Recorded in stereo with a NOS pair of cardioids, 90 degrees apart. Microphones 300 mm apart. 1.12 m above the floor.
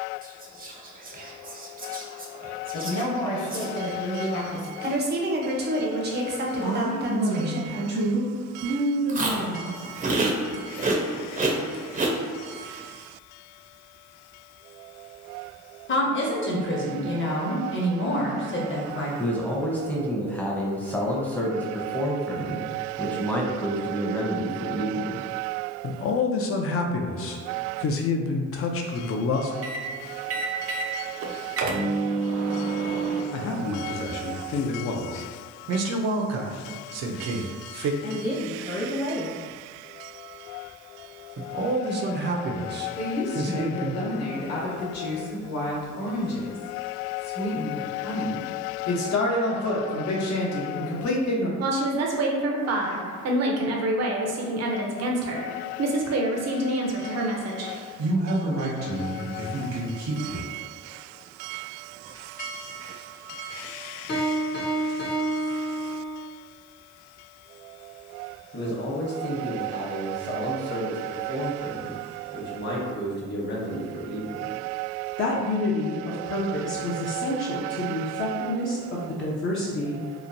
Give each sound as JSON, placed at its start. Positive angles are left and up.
{"t": 0.2, "sound": "whispering", "azimuth_deg": -30, "distance_m": 0.7}
{"t": 2.7, "sound": "a woman speaking", "azimuth_deg": 60, "distance_m": 1.2}
{"t": 4.8, "sound": "a woman speaking", "azimuth_deg": -35, "distance_m": 0.7}
{"t": 6.6, "sound": "a woman speaking", "azimuth_deg": -60, "distance_m": 0.9}
{"t": 9.1, "sound": "chewing", "azimuth_deg": -25, "distance_m": 0.6}
{"t": 15.9, "sound": "a woman speaking", "azimuth_deg": 40, "distance_m": 0.9}
{"t": 19.2, "sound": "a man speaking", "azimuth_deg": 5, "distance_m": 0.8}
{"t": 25.8, "sound": "a man speaking", "azimuth_deg": 50, "distance_m": 0.5}
{"t": 29.6, "sound": "a microwave", "azimuth_deg": -50, "distance_m": 0.5}
{"t": 33.3, "sound": "a man speaking", "azimuth_deg": 65, "distance_m": 0.6}
{"t": 35.7, "sound": "a man speaking", "azimuth_deg": -60, "distance_m": 0.6}
{"t": 38.0, "sound": "a woman speaking", "azimuth_deg": 50, "distance_m": 1.4}
{"t": 41.4, "sound": "a man speaking", "azimuth_deg": -40, "distance_m": 0.5}
{"t": 43.0, "sound": "a woman speaking", "azimuth_deg": 55, "distance_m": 1.1}
{"t": 48.9, "sound": "a man speaking", "azimuth_deg": 70, "distance_m": 0.9}
{"t": 51.6, "sound": "a woman speaking", "azimuth_deg": -60, "distance_m": 0.7}
{"t": 58.0, "sound": "a man speaking", "azimuth_deg": -65, "distance_m": 1.0}
{"t": 64.1, "sound": "a piano", "azimuth_deg": 35, "distance_m": 0.7}
{"t": 68.5, "sound": "a man speaking", "azimuth_deg": 35, "distance_m": 1.0}
{"t": 75.2, "sound": "a woman speaking", "azimuth_deg": 40, "distance_m": 0.6}